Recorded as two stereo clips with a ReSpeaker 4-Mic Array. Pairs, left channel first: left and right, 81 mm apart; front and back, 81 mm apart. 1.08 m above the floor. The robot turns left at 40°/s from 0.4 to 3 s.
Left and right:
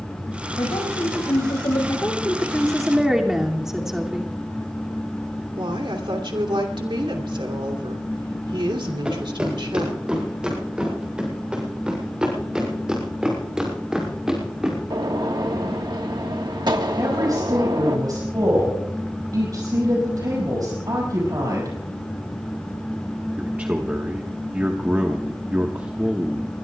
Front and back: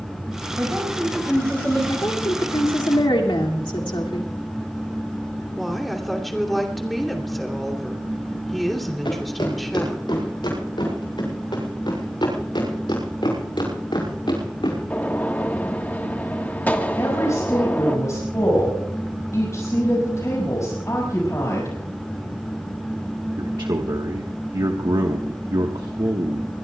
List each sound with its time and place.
0.6 s a woman speaking: 115° left, 5 m; by 1.8 s 65° left, 5 m
1.9 s a woman speaking: 40° left, 2.5 m; by 4.3 s 5° right, 2.5 m
5.6 s a woman speaking: 90° right, 3 m
9.1 s footsteps: 15° right, 8.5 m; by 14.8 s 10° right, 5.5 m
14.9 s a gunshot: 70° right, 1.4 m
17.0 s a woman speaking: 50° right, 5.5 m
23.4 s a man speaking: 160° right, 1.3 m